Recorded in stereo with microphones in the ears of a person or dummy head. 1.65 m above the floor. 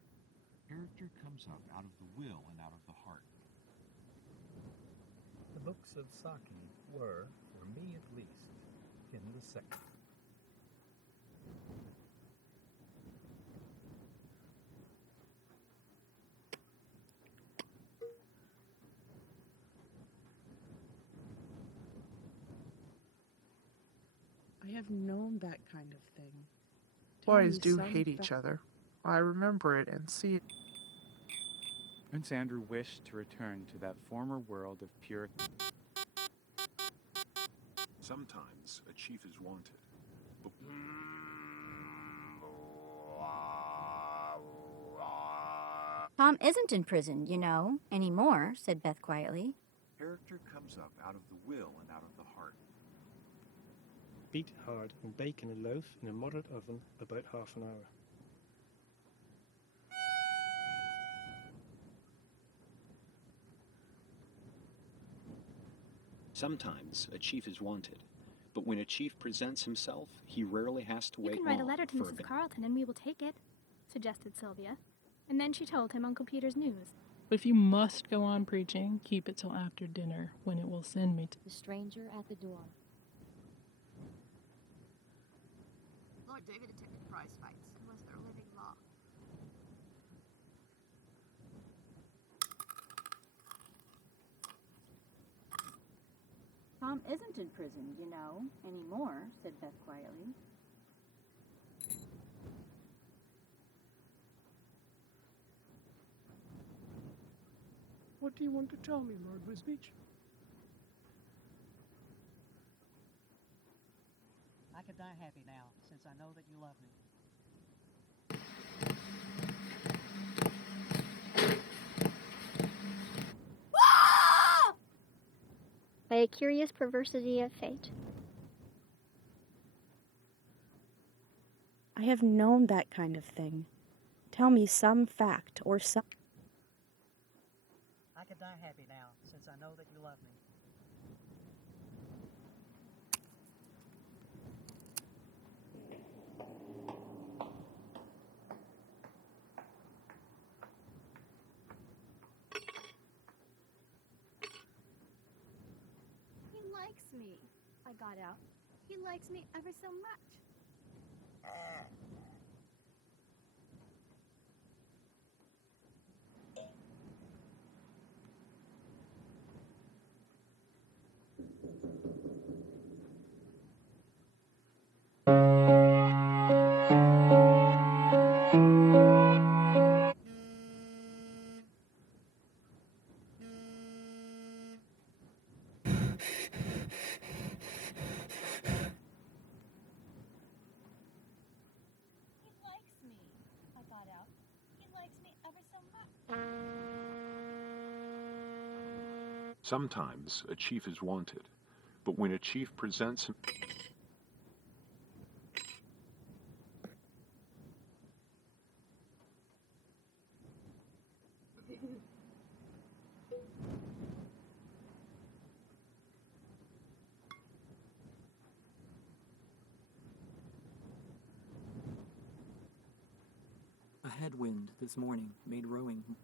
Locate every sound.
0.7 s a man speaking: 45° right (ahead or behind); by 3.3 s 30° right (ahead or behind)
5.5 s a man speaking: 55° right (ahead or behind)
9.7 s keys jangling: 85° left
16.5 s a pop: 40° right (ahead or behind)
18.0 s a cowbell: 20° left (ahead or behind)
24.6 s a woman speaking: 45° left (ahead or behind)
27.3 s a woman speaking: 75° right (ahead or behind)
30.5 s a bicycle bell: 35° right (ahead or behind)
32.1 s a man speaking: centre (ahead or behind)
35.4 s an alarm: 70° right (ahead or behind)
38.0 s a man speaking: 55° right (ahead or behind)
40.6 s singing: 30° left (ahead or behind)
46.2 s a woman speaking: 40° right (ahead or behind)
50.0 s a man speaking: 75° right (ahead or behind)
54.3 s a man speaking: 40° left (ahead or behind)
59.9 s a violin: 50° right (ahead or behind)
66.3 s a man speaking: 35° left (ahead or behind)
71.2 s a woman speaking: 60° left (ahead or behind)
77.3 s a woman speaking: 40° left (ahead or behind)
81.5 s a woman speaking: 20° right (ahead or behind)
86.3 s a woman speaking: 80° right
92.4 s chewing: 45° right (ahead or behind)
96.8 s a woman speaking: 15° right (ahead or behind)
101.8 s a bicycle bell: 25° left (ahead or behind)
108.2 s a man speaking: 65° right (ahead or behind)
114.7 s a man speaking: centre (ahead or behind)
118.3 s tapping: 55° left (ahead or behind)
123.7 s a scream: 60° left (ahead or behind)
126.1 s a woman speaking: 5° left (ahead or behind)
132.0 s a woman speaking: 30° right (ahead or behind)
136.1 s a finger snap: 25° left (ahead or behind)
138.2 s a man speaking: 15° right (ahead or behind)
143.1 s scissors: 70° right (ahead or behind)
145.7 s footsteps: 45° left (ahead or behind); by 153.4 s 60° right (ahead or behind)
152.5 s cutlery clinking: 5° right (ahead or behind)
156.5 s a woman speaking: 40° right (ahead or behind)
161.4 s a squeak: 15° left (ahead or behind)
166.6 s a cowbell: 30° left (ahead or behind)
171.4 s knocking: 80° right
175.3 s a piano: 15° right (ahead or behind)
180.2 s a phone buzzing: 80° right
185.8 s breathing: 30° right (ahead or behind)
192.4 s a woman speaking: 25° left (ahead or behind)
196.3 s a trumpet: 35° right (ahead or behind)
199.6 s a man speaking: 10° right (ahead or behind)
203.4 s cutlery clinking: 35° right (ahead or behind)
206.8 s a bird: 10° right (ahead or behind)
211.6 s a giggle: 10° right (ahead or behind)
213.3 s a cowbell: 30° left (ahead or behind)
217.3 s dishes clattering: 65° right (ahead or behind)
224.0 s a man speaking: 60° left (ahead or behind)